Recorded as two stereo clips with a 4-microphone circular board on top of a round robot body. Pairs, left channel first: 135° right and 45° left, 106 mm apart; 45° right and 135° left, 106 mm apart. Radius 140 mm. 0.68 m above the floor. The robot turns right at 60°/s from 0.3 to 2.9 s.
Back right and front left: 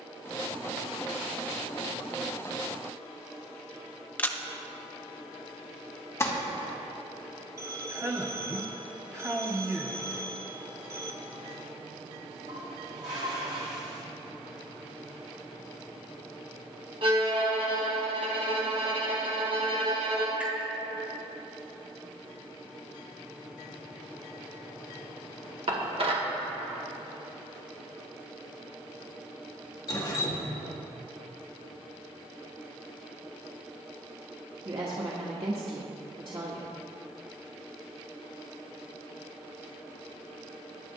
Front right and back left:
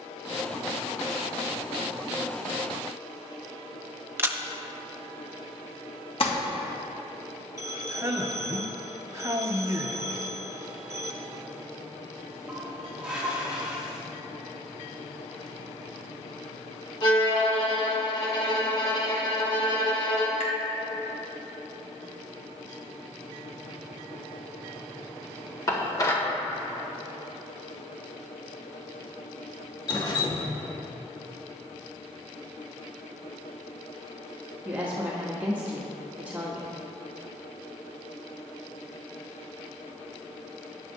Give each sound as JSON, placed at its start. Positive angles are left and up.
{"t": 4.2, "sound": "a camera shutter", "azimuth_deg": 170, "distance_m": 1.2}
{"t": 6.2, "sound": "crumpling", "azimuth_deg": -70, "distance_m": 2.5}
{"t": 7.6, "sound": "a man speaking", "azimuth_deg": 90, "distance_m": 1.0}
{"t": 12.3, "sound": "a toilet flushing", "azimuth_deg": 55, "distance_m": 3.5}
{"t": 17.0, "sound": "a violin", "azimuth_deg": 5, "distance_m": 2.0}
{"t": 20.4, "sound": "tapping", "azimuth_deg": -35, "distance_m": 2.0}
{"t": 25.7, "sound": "dishes clattering", "azimuth_deg": 15, "distance_m": 2.0}
{"t": 29.9, "sound": "dripping", "azimuth_deg": -85, "distance_m": 2.0}
{"t": 34.6, "sound": "a woman speaking", "azimuth_deg": 65, "distance_m": 2.0}